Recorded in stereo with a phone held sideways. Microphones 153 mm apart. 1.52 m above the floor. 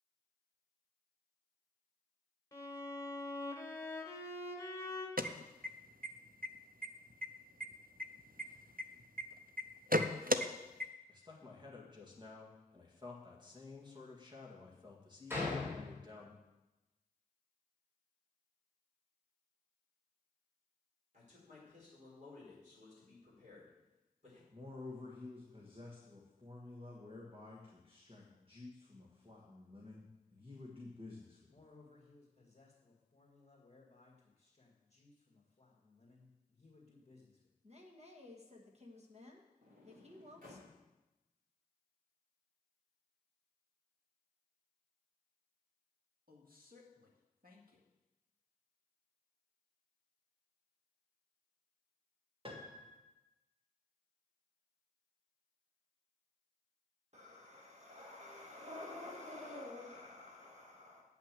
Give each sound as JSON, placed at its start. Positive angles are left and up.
{"t": 2.5, "sound": "a violin", "side_deg": 20, "distance_m": 1.2}
{"t": 5.2, "sound": "an alarm", "side_deg": -70, "distance_m": 0.5}
{"t": 11.1, "sound": "a man speaking", "side_deg": -30, "distance_m": 1.9}
{"t": 15.3, "sound": "a door slam", "side_deg": -15, "distance_m": 4.0}
{"t": 21.1, "sound": "a man speaking", "side_deg": -55, "distance_m": 4.5}
{"t": 24.5, "sound": "a man speaking", "side_deg": -35, "distance_m": 1.4}
{"t": 31.5, "sound": "a man speaking", "side_deg": 45, "distance_m": 2.0}
{"t": 37.6, "sound": "a woman speaking", "side_deg": -45, "distance_m": 1.6}
{"t": 39.6, "sound": "a sliding door", "side_deg": -65, "distance_m": 3.0}
{"t": 46.3, "sound": "a woman speaking", "side_deg": -70, "distance_m": 2.0}
{"t": 52.5, "sound": "a piano", "side_deg": -35, "distance_m": 1.3}
{"t": 57.1, "sound": "breathing", "side_deg": -50, "distance_m": 1.6}